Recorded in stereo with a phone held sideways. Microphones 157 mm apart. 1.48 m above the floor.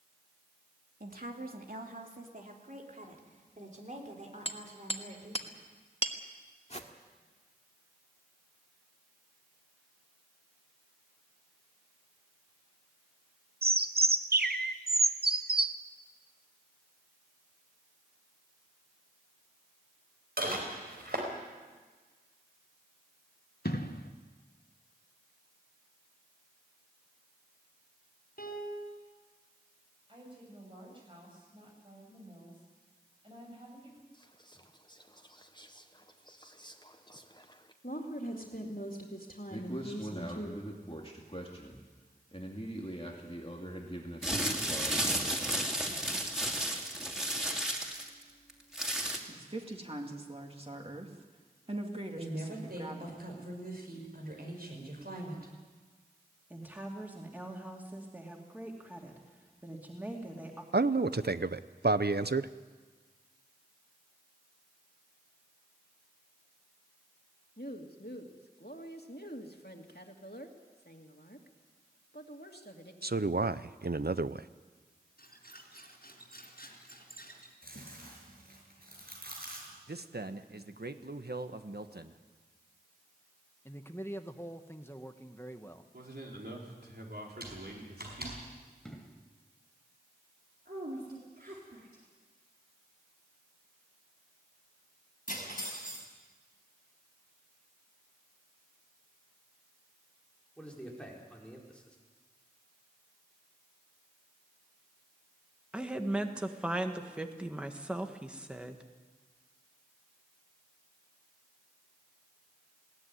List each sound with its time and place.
1.0 s a woman speaking: 70° right (ahead or behind), 2.5 m; by 5.5 s 45° right (ahead or behind), 5 m
4.5 s hammering: 35° left (ahead or behind), 1.3 m
6.7 s a whoosh: 40° left (ahead or behind), 1.6 m
13.6 s a bird: 75° right (ahead or behind), 0.8 m
20.4 s dishes clattering: 75° right (ahead or behind), 4.5 m
23.6 s an explosion: 80° left, 1.5 m
28.4 s a piano: 70° left (ahead or behind), 4.5 m
30.1 s a woman speaking: 30° right (ahead or behind), 8.5 m
34.1 s whispering: 30° left (ahead or behind), 1.0 m
37.8 s a woman speaking: 65° left (ahead or behind), 2.5 m
39.5 s a man speaking: 35° left (ahead or behind), 2.5 m
44.2 s crumpling: 5° right (ahead or behind), 2.5 m
49.3 s a woman speaking: 35° right (ahead or behind), 2.5 m
52.2 s a woman speaking: 70° right (ahead or behind), 6 m
56.5 s a woman speaking: 10° right (ahead or behind), 2.5 m
60.7 s a man speaking: 85° right, 0.7 m
67.6 s a woman speaking: 85° left, 2.5 m
73.0 s a man speaking: 75° right (ahead or behind), 0.7 m
75.2 s a squeak: 70° left (ahead or behind), 4 m
77.6 s chewing: 70° right (ahead or behind), 6 m
79.9 s a man speaking: 85° right, 1.2 m
83.7 s a man speaking: 15° left (ahead or behind), 1.4 m
85.9 s a man speaking: 85° right, 4.5 m
87.4 s typing on a keyboard: 80° right, 5 m
88.8 s an explosion: 5° left (ahead or behind), 2.5 m
90.7 s a woman speaking: 75° right (ahead or behind), 4 m
95.3 s cutlery clinking: 55° left (ahead or behind), 5.5 m
100.6 s a man speaking: 5° left (ahead or behind), 4.5 m
105.7 s a woman speaking: 5° right (ahead or behind), 1.6 m